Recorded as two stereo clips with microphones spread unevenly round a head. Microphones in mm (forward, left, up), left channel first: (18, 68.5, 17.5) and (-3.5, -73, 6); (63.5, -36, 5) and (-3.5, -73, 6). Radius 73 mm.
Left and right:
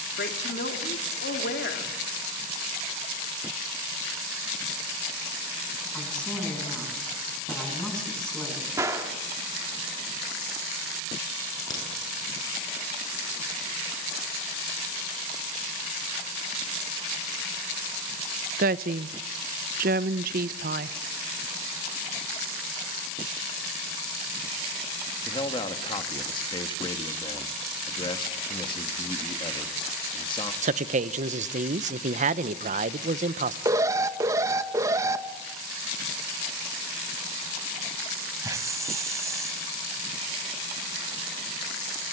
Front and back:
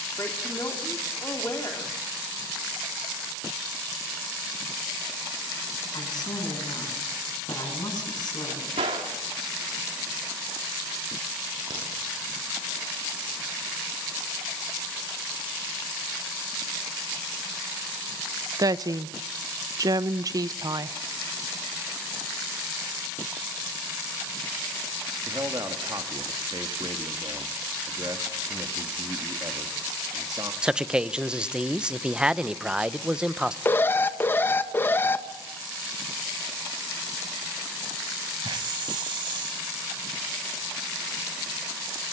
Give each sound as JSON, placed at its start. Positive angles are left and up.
{"t": 0.2, "sound": "a woman speaking", "azimuth_deg": 100, "distance_m": 3.0}
{"t": 5.9, "sound": "a woman speaking", "azimuth_deg": -5, "distance_m": 9.0}
{"t": 8.8, "sound": "a gunshot", "azimuth_deg": -170, "distance_m": 2.5}
{"t": 11.7, "sound": "a crack", "azimuth_deg": 145, "distance_m": 8.5}
{"t": 18.6, "sound": "a woman speaking", "azimuth_deg": -115, "distance_m": 0.7}
{"t": 25.2, "sound": "a man speaking", "azimuth_deg": 140, "distance_m": 1.5}
{"t": 30.6, "sound": "a man speaking", "azimuth_deg": -75, "distance_m": 0.9}
{"t": 33.6, "sound": "an alarm", "azimuth_deg": -30, "distance_m": 1.3}
{"t": 38.4, "sound": "a hiss", "azimuth_deg": -170, "distance_m": 1.8}